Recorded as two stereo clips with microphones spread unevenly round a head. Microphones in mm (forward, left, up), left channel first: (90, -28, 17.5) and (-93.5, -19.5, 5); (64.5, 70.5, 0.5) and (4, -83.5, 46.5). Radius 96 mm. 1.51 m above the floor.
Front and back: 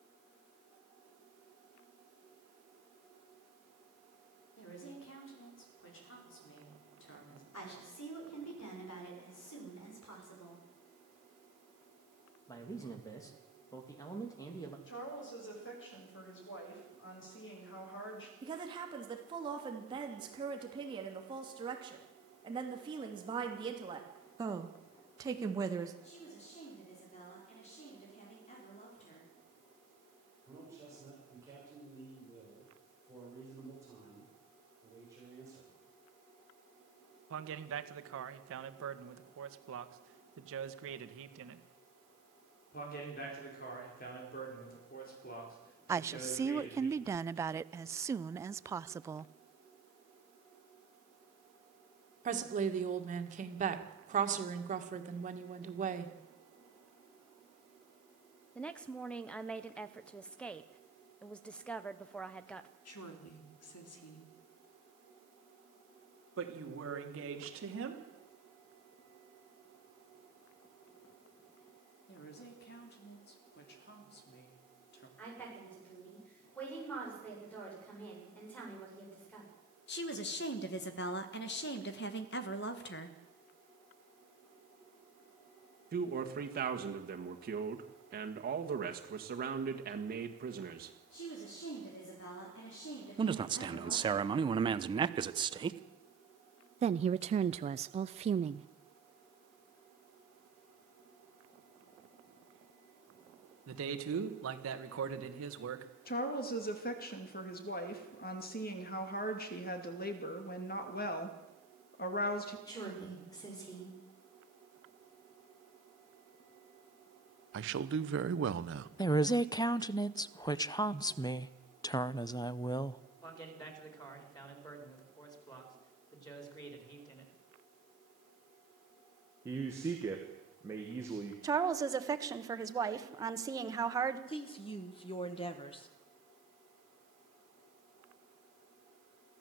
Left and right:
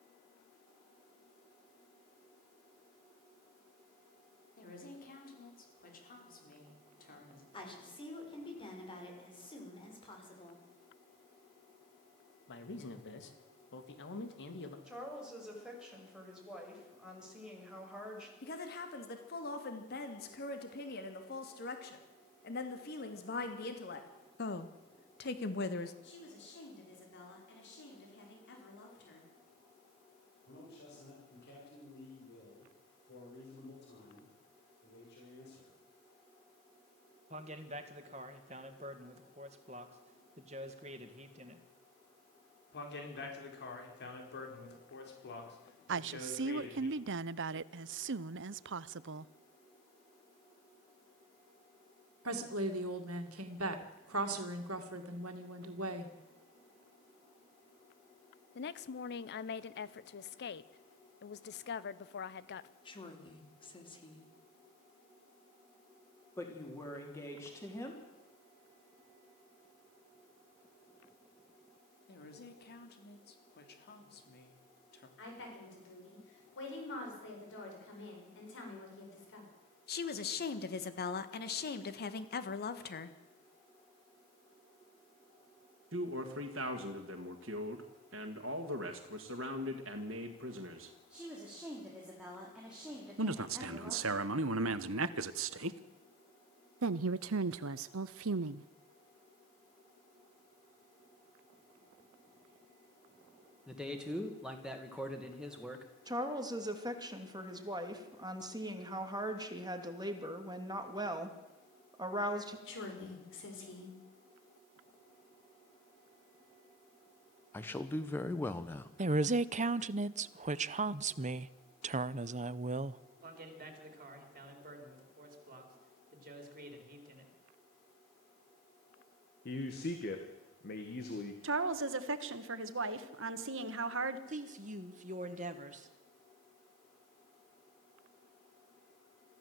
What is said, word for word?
There is a countenance which haunts me, Turnus. I shall see what can be done about it as soon as possible. By reason of this, both the element and the element... Charles's affection for his wife, on seeing how hard she... Because it happens that full often bends current opinion in the false direction, and then the feelings bind the intellect. Oh, taken Withers. She was ashamed of Isabella, and ashamed of having ever loved her. Colonel Chestnut and Captain Lee will, for a reasonable time, await your answer. Upon getting back to the car, he found it burdened with the quartz blocks that Joe's greed had heaped in it. Upon getting back to the car, he found it burdened with the quartz blocks. I shall see what can be done about it as soon as possible. Presently the old man came back, crosser and gruffer than when he went away. The next morning I made an effort to escape, and was discovered before I had got... Surely, says he. But you were engaged to him? There is a countenance which haunts me. I beckoned to Lee, waiting modestly at the door to come in and tell me what he had discovered. She was ashamed of Isabella and ashamed of having ever loved her. Two or three thousand of them were killed, and all the rest were surrounded and made prisoners. She was ashamed of Isabella and ashamed of... One does not stand on ceremony when a man's neck is at stake. Then he returned to us, all fuming. The day, too, like that recorded in his work. Charles's affection for his wife, on seeing how hard she had to labor when not well, aroused him. Surely, says he. I shall do very well now. There is a countenance which haunts me, turn as I will. Upon getting back to the car, he found it burdened with the quartz blocks that Joe's greed had heaped in it. He who seeketh may easily... Charles's affection for his wife, on seeing how hard... Please use your endeavors.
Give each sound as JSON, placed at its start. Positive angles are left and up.
{"t": 4.6, "sound": "a woman speaking", "azimuth_deg": 30, "distance_m": 5.5}
{"t": 7.5, "sound": "a woman speaking", "azimuth_deg": 5, "distance_m": 6.0}
{"t": 12.5, "sound": "a man speaking", "azimuth_deg": 75, "distance_m": 2.5}
{"t": 14.9, "sound": "a woman speaking", "azimuth_deg": -25, "distance_m": 6.5}
{"t": 18.4, "sound": "a woman speaking", "azimuth_deg": 110, "distance_m": 2.5}
{"t": 24.4, "sound": "a woman speaking", "azimuth_deg": 105, "distance_m": 1.6}
{"t": 26.0, "sound": "a woman speaking", "azimuth_deg": 55, "distance_m": 5.0}
{"t": 30.5, "sound": "a man speaking", "azimuth_deg": 100, "distance_m": 6.5}
{"t": 37.3, "sound": "a man speaking", "azimuth_deg": -170, "distance_m": 1.8}
{"t": 42.7, "sound": "a man speaking", "azimuth_deg": 45, "distance_m": 4.5}
{"t": 45.9, "sound": "a woman speaking", "azimuth_deg": -105, "distance_m": 0.5}
{"t": 52.2, "sound": "a woman speaking", "azimuth_deg": -130, "distance_m": 2.0}
{"t": 58.5, "sound": "a woman speaking", "azimuth_deg": 85, "distance_m": 0.9}
{"t": 62.9, "sound": "a woman speaking", "azimuth_deg": 5, "distance_m": 3.0}
{"t": 66.4, "sound": "a woman speaking", "azimuth_deg": 145, "distance_m": 3.0}
{"t": 72.1, "sound": "a woman speaking", "azimuth_deg": 40, "distance_m": 3.0}
{"t": 75.2, "sound": "a woman speaking", "azimuth_deg": 80, "distance_m": 7.0}
{"t": 79.9, "sound": "a woman speaking", "azimuth_deg": 40, "distance_m": 1.7}
{"t": 85.9, "sound": "a man speaking", "azimuth_deg": -140, "distance_m": 1.7}
{"t": 91.1, "sound": "a woman speaking", "azimuth_deg": -30, "distance_m": 4.0}
{"t": 93.2, "sound": "a man speaking", "azimuth_deg": -115, "distance_m": 1.0}
{"t": 96.8, "sound": "a woman speaking", "azimuth_deg": -125, "distance_m": 0.5}
{"t": 103.7, "sound": "a man speaking", "azimuth_deg": 160, "distance_m": 2.0}
{"t": 106.1, "sound": "a woman speaking", "azimuth_deg": -45, "distance_m": 2.5}
{"t": 112.7, "sound": "a woman speaking", "azimuth_deg": 70, "distance_m": 5.0}
{"t": 117.5, "sound": "a man speaking", "azimuth_deg": 145, "distance_m": 1.0}
{"t": 119.0, "sound": "a woman speaking", "azimuth_deg": -70, "distance_m": 0.6}
{"t": 123.2, "sound": "a man speaking", "azimuth_deg": -75, "distance_m": 4.5}
{"t": 129.4, "sound": "a man speaking", "azimuth_deg": 100, "distance_m": 1.7}
{"t": 131.4, "sound": "a woman speaking", "azimuth_deg": -110, "distance_m": 1.5}
{"t": 134.3, "sound": "a woman speaking", "azimuth_deg": -65, "distance_m": 1.4}